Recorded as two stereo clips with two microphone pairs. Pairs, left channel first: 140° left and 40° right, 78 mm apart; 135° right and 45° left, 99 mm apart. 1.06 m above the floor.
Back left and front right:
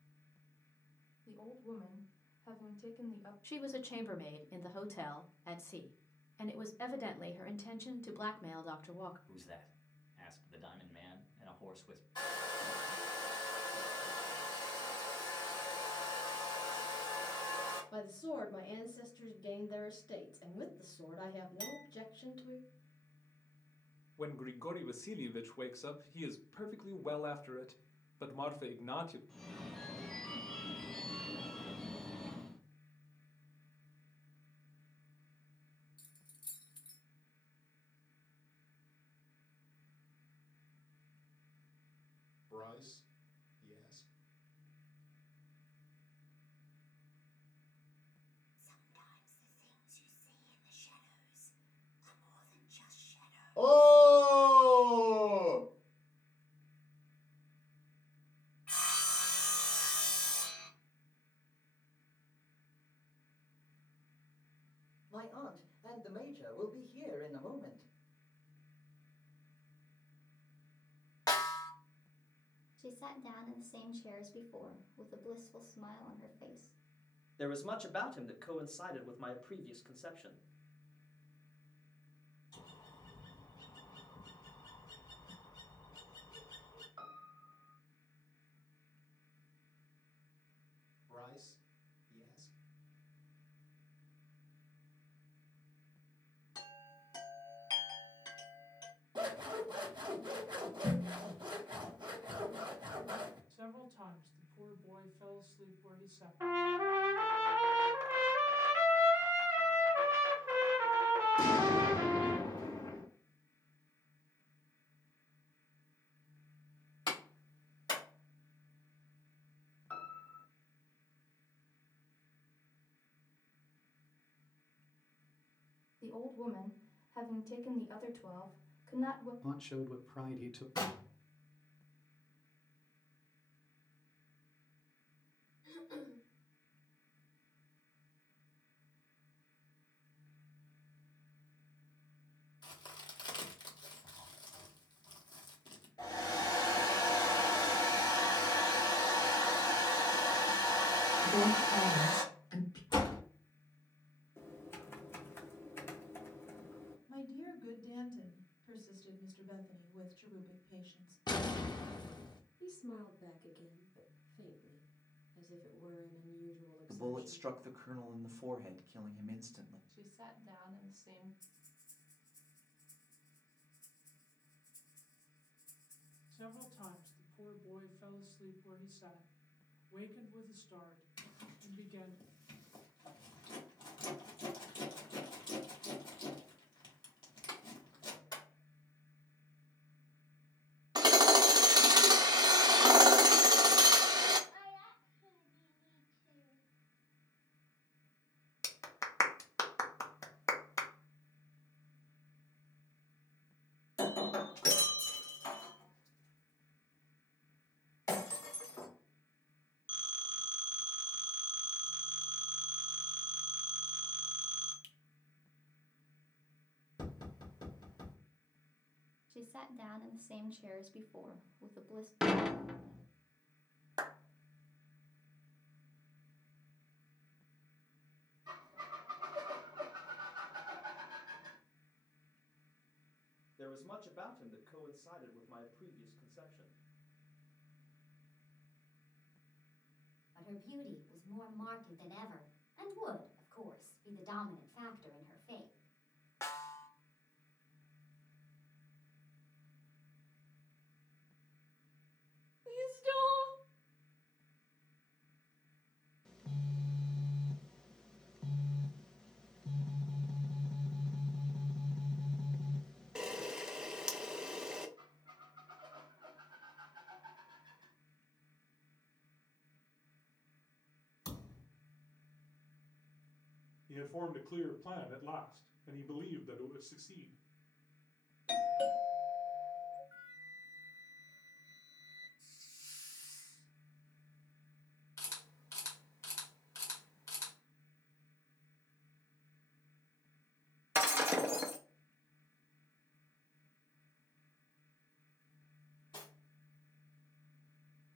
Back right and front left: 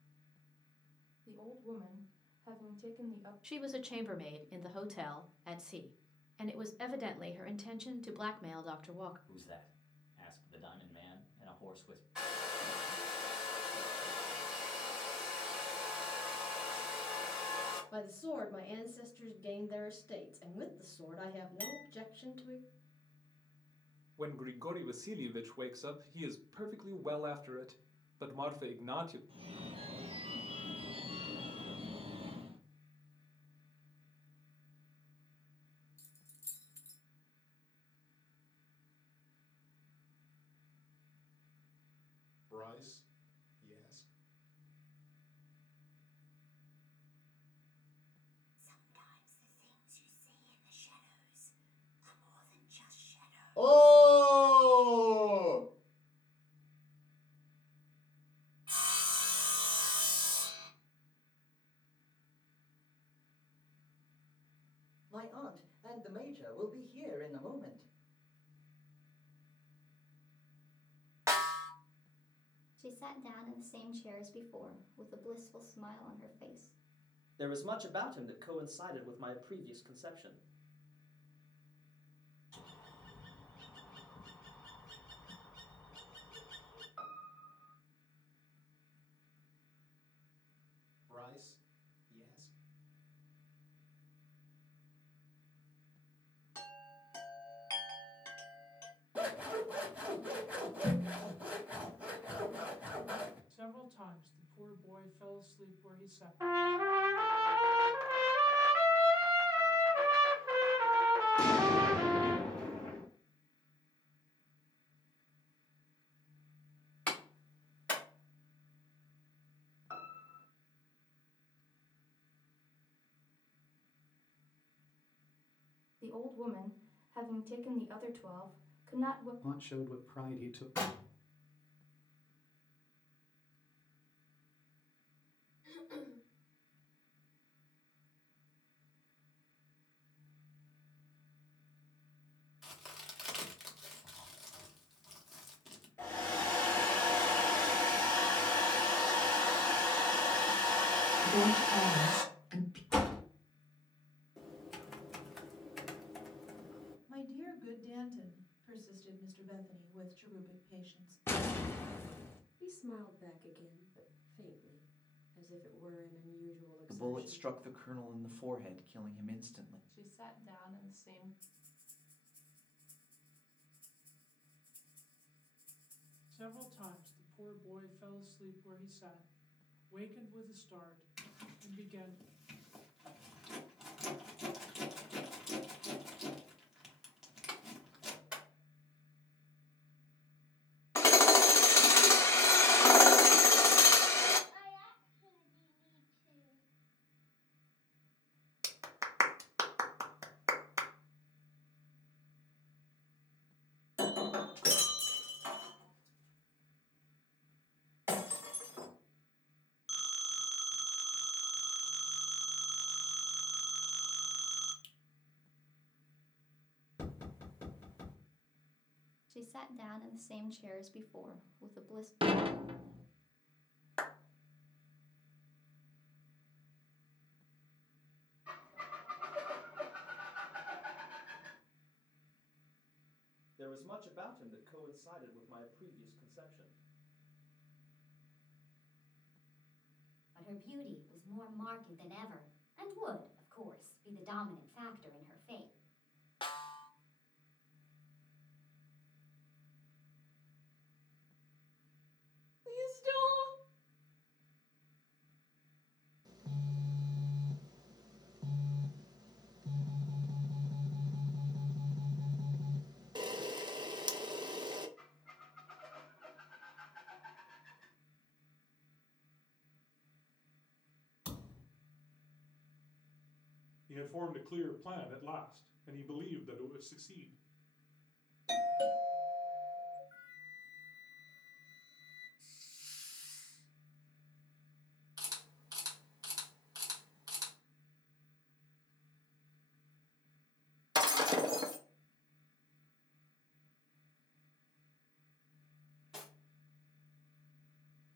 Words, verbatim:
The old woman, having taken the up... She was a chambermaid in the hotel at sea, and it was evidently her intention to blackmail Doctor Walker. Who's that? Asked the Diamond Man in a hoarse whisper. By the sword, my ancestors gained their estates, and with the sword I have no objection to it. When Grigory Vasilievich wakes up, he is perfectly well after it. But Marfa Ignatievna... Bryce? Yes. Sometimes the things you see in the shadows are more than just shadows. Oh! My aunt and the Major will be here in a moment. She sat down in the same chair as before, with a blissful smile on her face. There was much about him that coincided with my previous conception. Bryce? Yes? Several times the poor boy fell asleep where he sat. The old woman, having taken the other twelve, could not whip... Aunt showed what pride he took. My dear good Danton, persisted Mister Bethany with cherubic patience. He smiled back again, but faintly, as if it were an unusual exertion. The bullet struck the colonel in the forehead, killing him instantly. She sat down in the same... Several times the poor boy fell asleep where he sat, wakened with a start, and began... She sat down in the same chair as before, with a bliss... There was much about him that coincided with my previous conception. But her beauty was more marked than ever, and would, of course, be the dominant factor in her fate. He had formed a clear plan at last, and he believed that it would succeed.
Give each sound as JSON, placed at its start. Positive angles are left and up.
{"t": 1.3, "sound": "a woman speaking", "azimuth_deg": 100, "distance_m": 1.5}
{"t": 3.4, "sound": "a woman speaking", "azimuth_deg": 125, "distance_m": 0.7}
{"t": 9.3, "sound": "a man speaking", "azimuth_deg": -130, "distance_m": 0.8}
{"t": 12.2, "sound": "a hair dryer", "azimuth_deg": 125, "distance_m": 1.3}
{"t": 17.9, "sound": "a woman speaking", "azimuth_deg": 160, "distance_m": 1.8}
{"t": 21.6, "sound": "a clink", "azimuth_deg": 155, "distance_m": 0.9}
{"t": 24.2, "sound": "a man speaking", "azimuth_deg": 95, "distance_m": 0.7}
{"t": 29.3, "sound": "a phone ringing", "azimuth_deg": 60, "distance_m": 0.6}
{"t": 36.0, "sound": "keys jangling", "azimuth_deg": 165, "distance_m": 0.6}
{"t": 42.5, "sound": "a man speaking", "azimuth_deg": 160, "distance_m": 1.0}
{"t": 48.6, "sound": "whispering", "azimuth_deg": 105, "distance_m": 0.9}
{"t": 53.6, "sound": "a shout", "azimuth_deg": -170, "distance_m": 0.6}
{"t": 58.7, "sound": "sawing", "azimuth_deg": 70, "distance_m": 1.2}
{"t": 65.1, "sound": "a man speaking", "azimuth_deg": 145, "distance_m": 1.4}
{"t": 71.3, "sound": "a snare drum", "azimuth_deg": 105, "distance_m": 0.8}
{"t": 72.8, "sound": "a woman speaking", "azimuth_deg": 155, "distance_m": 1.8}
{"t": 77.4, "sound": "a man speaking", "azimuth_deg": 65, "distance_m": 0.9}
{"t": 82.5, "sound": "a bird", "azimuth_deg": 150, "distance_m": 2.5}
{"t": 87.0, "sound": "a piano", "azimuth_deg": -35, "distance_m": 0.9}
{"t": 91.1, "sound": "a man speaking", "azimuth_deg": 115, "distance_m": 2.0}
{"t": 96.5, "sound": "a chime", "azimuth_deg": 160, "distance_m": 1.5}
{"t": 99.2, "sound": "scissors", "azimuth_deg": -30, "distance_m": 1.0}
{"t": 103.5, "sound": "a woman speaking", "azimuth_deg": -35, "distance_m": 0.9}
{"t": 106.4, "sound": "a trumpet", "azimuth_deg": 0, "distance_m": 1.0}
{"t": 111.4, "sound": "an explosion", "azimuth_deg": 150, "distance_m": 2.0}
{"t": 117.1, "sound": "a clap", "azimuth_deg": 150, "distance_m": 1.4}
{"t": 119.9, "sound": "a piano", "azimuth_deg": 85, "distance_m": 0.7}
{"t": 126.0, "sound": "a woman speaking", "azimuth_deg": 115, "distance_m": 1.7}
{"t": 129.4, "sound": "a man speaking", "azimuth_deg": -150, "distance_m": 0.6}
{"t": 130.8, "sound": "knocking", "azimuth_deg": 160, "distance_m": 1.8}
{"t": 135.6, "sound": "throat clearing", "azimuth_deg": 150, "distance_m": 2.5}
{"t": 142.6, "sound": "a crack", "azimuth_deg": 130, "distance_m": 0.9}
{"t": 146.0, "sound": "a hair dryer", "azimuth_deg": 160, "distance_m": 2.0}
{"t": 151.2, "sound": "a woman speaking", "azimuth_deg": 135, "distance_m": 1.5}
{"t": 152.9, "sound": "a door slam", "azimuth_deg": 140, "distance_m": 1.4}
{"t": 154.4, "sound": "typing on a keyboard", "azimuth_deg": 135, "distance_m": 0.8}
{"t": 157.1, "sound": "a woman speaking", "azimuth_deg": 150, "distance_m": 2.0}
{"t": 161.3, "sound": "an explosion", "azimuth_deg": 160, "distance_m": 0.6}
{"t": 162.6, "sound": "a woman speaking", "azimuth_deg": 155, "distance_m": 1.8}
{"t": 166.9, "sound": "a man speaking", "azimuth_deg": -25, "distance_m": 0.6}
{"t": 169.9, "sound": "a woman speaking", "azimuth_deg": -75, "distance_m": 1.0}
{"t": 171.4, "sound": "breathing", "azimuth_deg": 120, "distance_m": 2.0}
{"t": 176.3, "sound": "a woman speaking", "azimuth_deg": 130, "distance_m": 1.6}
{"t": 181.2, "sound": "a zipper", "azimuth_deg": 130, "distance_m": 1.3}
{"t": 187.5, "sound": "a clap", "azimuth_deg": 120, "distance_m": 2.0}
{"t": 190.9, "sound": "hammering", "azimuth_deg": -70, "distance_m": 0.5}
{"t": 194.5, "sound": "a child speaking", "azimuth_deg": 155, "distance_m": 2.5}
{"t": 198.6, "sound": "a clap", "azimuth_deg": 100, "distance_m": 0.6}
{"t": 204.0, "sound": "breaking glass", "azimuth_deg": 110, "distance_m": 1.2}
{"t": 209.9, "sound": "a phone ringing", "azimuth_deg": -40, "distance_m": 0.8}
{"t": 214.8, "sound": "a finger snap", "azimuth_deg": -100, "distance_m": 0.6}
{"t": 217.0, "sound": "tapping", "azimuth_deg": 155, "distance_m": 2.0}
{"t": 219.3, "sound": "a woman speaking", "azimuth_deg": -40, "distance_m": 0.5}
{"t": 222.2, "sound": "dishes clattering", "azimuth_deg": 45, "distance_m": 0.6}
{"t": 224.0, "sound": "a clap", "azimuth_deg": -55, "distance_m": 0.6}
{"t": 228.5, "sound": "a squeak", "azimuth_deg": -25, "distance_m": 0.7}
{"t": 233.6, "sound": "a man speaking", "azimuth_deg": 95, "distance_m": 0.7}
{"t": 240.3, "sound": "a woman speaking", "azimuth_deg": 120, "distance_m": 2.5}
{"t": 246.4, "sound": "a snare drum", "azimuth_deg": -165, "distance_m": 0.5}
{"t": 252.7, "sound": "crying", "azimuth_deg": 15, "distance_m": 0.6}
{"t": 256.2, "sound": "a phone buzzing", "azimuth_deg": 65, "distance_m": 0.5}
{"t": 263.1, "sound": "a camera shutter", "azimuth_deg": 40, "distance_m": 0.5}
{"t": 265.0, "sound": "a squeak", "azimuth_deg": -50, "distance_m": 0.5}
{"t": 271.2, "sound": "a thud", "azimuth_deg": 120, "distance_m": 2.0}
{"t": 273.9, "sound": "a man speaking", "azimuth_deg": 145, "distance_m": 0.8}
{"t": 278.5, "sound": "a doorbell", "azimuth_deg": 20, "distance_m": 1.5}
{"t": 280.1, "sound": "a flute", "azimuth_deg": 0, "distance_m": 1.0}
{"t": 282.4, "sound": "a hiss", "azimuth_deg": 145, "distance_m": 1.9}
{"t": 285.2, "sound": "a camera shutter", "azimuth_deg": 95, "distance_m": 1.2}
{"t": 290.9, "sound": "breaking glass", "azimuth_deg": 15, "distance_m": 0.6}
{"t": 296.1, "sound": "cutlery clinking", "azimuth_deg": 130, "distance_m": 1.5}